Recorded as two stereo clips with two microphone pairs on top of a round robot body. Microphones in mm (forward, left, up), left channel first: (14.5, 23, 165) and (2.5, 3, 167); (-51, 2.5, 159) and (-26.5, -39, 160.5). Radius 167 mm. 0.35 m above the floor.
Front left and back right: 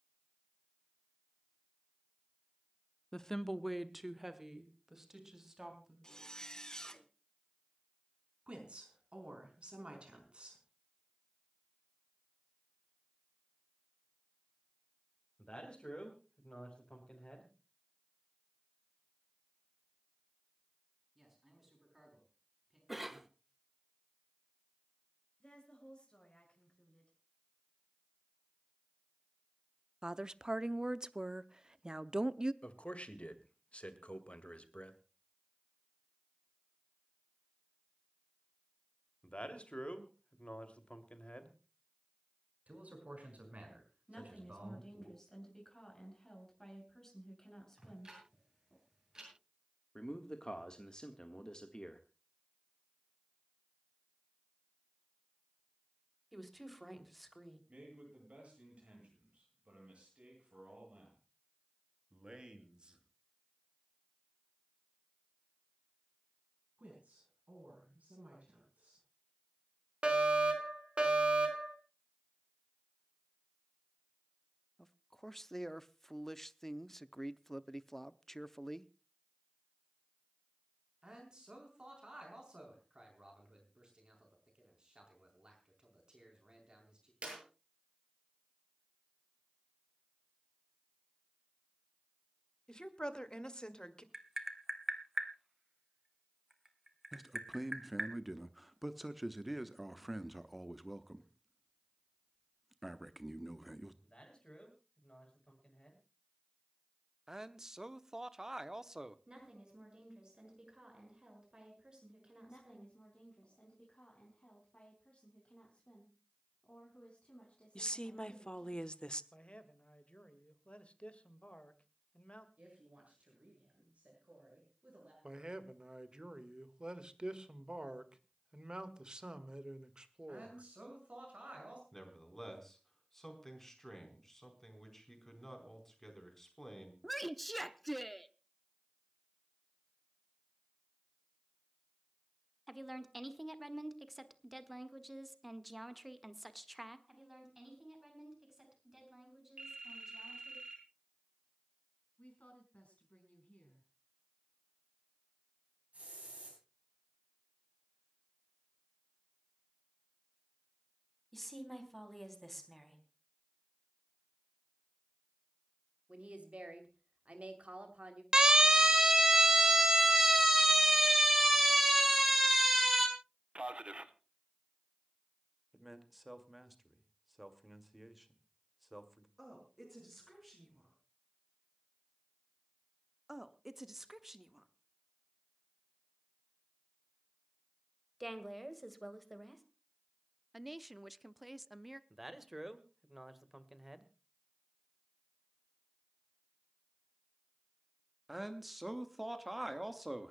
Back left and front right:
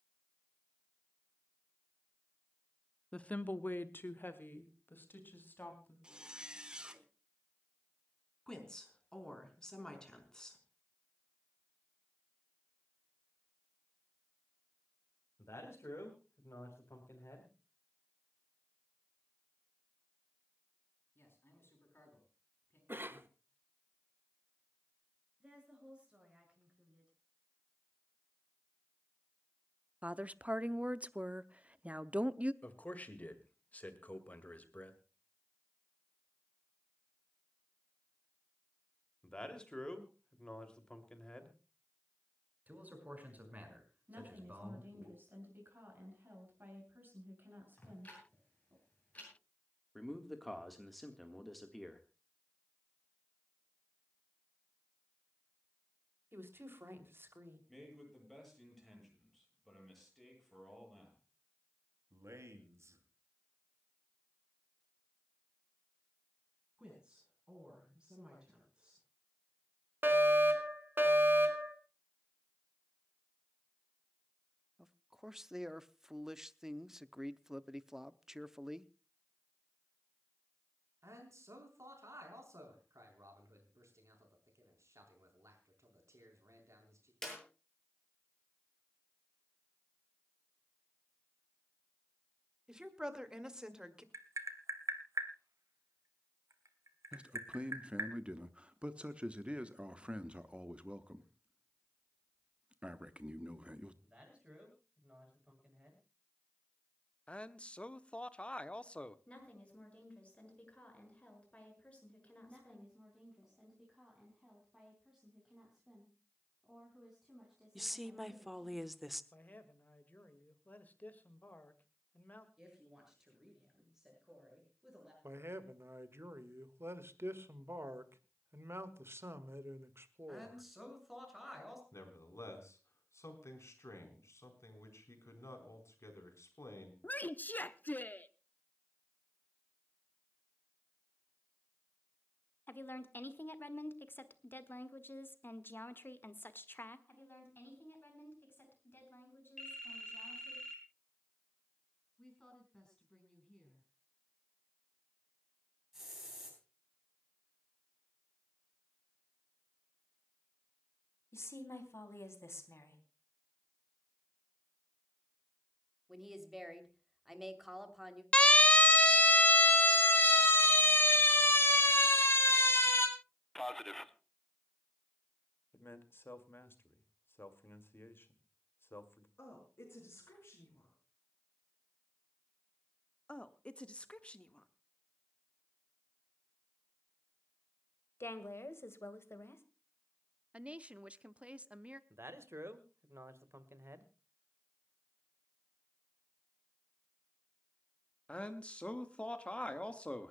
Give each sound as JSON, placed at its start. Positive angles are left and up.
{"t": 3.1, "sound": "a woman speaking", "azimuth_deg": 70, "distance_m": 1.1}
{"t": 6.0, "sound": "a zipper", "azimuth_deg": 10, "distance_m": 1.4}
{"t": 8.5, "sound": "a woman speaking", "azimuth_deg": -165, "distance_m": 4.5}
{"t": 15.4, "sound": "a man speaking", "azimuth_deg": 100, "distance_m": 4.0}
{"t": 21.1, "sound": "a man speaking", "azimuth_deg": 160, "distance_m": 8.5}
{"t": 22.9, "sound": "a cough", "azimuth_deg": -40, "distance_m": 1.5}
{"t": 25.4, "sound": "a woman speaking", "azimuth_deg": 10, "distance_m": 7.5}
{"t": 30.0, "sound": "a woman speaking", "azimuth_deg": -90, "distance_m": 0.9}
{"t": 32.6, "sound": "a man speaking", "azimuth_deg": 65, "distance_m": 2.0}
{"t": 39.2, "sound": "a man speaking", "azimuth_deg": 50, "distance_m": 2.5}
{"t": 42.7, "sound": "a man speaking", "azimuth_deg": -115, "distance_m": 6.0}
{"t": 44.1, "sound": "a woman speaking", "azimuth_deg": -15, "distance_m": 7.0}
{"t": 47.8, "sound": "ticking", "azimuth_deg": 180, "distance_m": 9.5}
{"t": 50.0, "sound": "a man speaking", "azimuth_deg": 35, "distance_m": 1.6}
{"t": 56.3, "sound": "a woman speaking", "azimuth_deg": -30, "distance_m": 3.0}
{"t": 57.7, "sound": "a man speaking", "azimuth_deg": -155, "distance_m": 9.5}
{"t": 62.1, "sound": "a man speaking", "azimuth_deg": -70, "distance_m": 3.0}
{"t": 66.8, "sound": "a woman speaking", "azimuth_deg": -135, "distance_m": 8.5}
{"t": 70.0, "sound": "a fire alarm", "azimuth_deg": -90, "distance_m": 3.0}
{"t": 74.8, "sound": "a man speaking", "azimuth_deg": 10, "distance_m": 0.9}
{"t": 81.0, "sound": "a man speaking", "azimuth_deg": -65, "distance_m": 4.5}
{"t": 87.2, "sound": "a clap", "azimuth_deg": -160, "distance_m": 8.0}
{"t": 92.7, "sound": "a woman speaking", "azimuth_deg": 15, "distance_m": 2.0}
{"t": 94.1, "sound": "tapping", "azimuth_deg": -50, "distance_m": 1.1}
{"t": 97.1, "sound": "a man speaking", "azimuth_deg": -25, "distance_m": 1.2}
{"t": 104.0, "sound": "a man speaking", "azimuth_deg": 10, "distance_m": 8.5}
{"t": 107.3, "sound": "a man speaking", "azimuth_deg": 175, "distance_m": 1.1}
{"t": 109.3, "sound": "a woman speaking", "azimuth_deg": -175, "distance_m": 6.5}
{"t": 112.5, "sound": "a woman speaking", "azimuth_deg": 25, "distance_m": 4.5}
{"t": 117.8, "sound": "a woman speaking", "azimuth_deg": 30, "distance_m": 1.4}
{"t": 119.3, "sound": "a man speaking", "azimuth_deg": 70, "distance_m": 2.0}
{"t": 122.6, "sound": "a woman speaking", "azimuth_deg": -140, "distance_m": 7.5}
{"t": 125.2, "sound": "a man speaking", "azimuth_deg": -70, "distance_m": 1.9}
{"t": 130.3, "sound": "a man speaking", "azimuth_deg": -145, "distance_m": 7.0}
{"t": 131.9, "sound": "a man speaking", "azimuth_deg": 130, "distance_m": 4.5}
{"t": 137.0, "sound": "a woman speaking", "azimuth_deg": 135, "distance_m": 1.0}
{"t": 142.7, "sound": "a woman speaking", "azimuth_deg": 140, "distance_m": 1.8}
{"t": 147.1, "sound": "a woman speaking", "azimuth_deg": 160, "distance_m": 7.0}
{"t": 149.6, "sound": "a phone ringing", "azimuth_deg": -165, "distance_m": 5.5}
{"t": 152.2, "sound": "a woman speaking", "azimuth_deg": 45, "distance_m": 8.5}
{"t": 155.9, "sound": "a hiss", "azimuth_deg": -145, "distance_m": 8.0}
{"t": 161.3, "sound": "a woman speaking", "azimuth_deg": 140, "distance_m": 3.5}
{"t": 166.1, "sound": "a woman speaking", "azimuth_deg": -145, "distance_m": 3.0}
{"t": 168.3, "sound": "a siren", "azimuth_deg": 180, "distance_m": 2.5}
{"t": 173.6, "sound": "a man speaking", "azimuth_deg": -160, "distance_m": 1.4}
{"t": 175.7, "sound": "a man speaking", "azimuth_deg": 150, "distance_m": 2.5}
{"t": 179.4, "sound": "a woman speaking", "azimuth_deg": 160, "distance_m": 6.0}
{"t": 183.3, "sound": "a woman speaking", "azimuth_deg": 160, "distance_m": 1.6}
{"t": 188.2, "sound": "a woman speaking", "azimuth_deg": 145, "distance_m": 2.0}
{"t": 190.5, "sound": "a woman speaking", "azimuth_deg": -30, "distance_m": 1.0}
{"t": 192.1, "sound": "a man speaking", "azimuth_deg": -40, "distance_m": 1.8}
{"t": 198.3, "sound": "a man speaking", "azimuth_deg": 150, "distance_m": 1.6}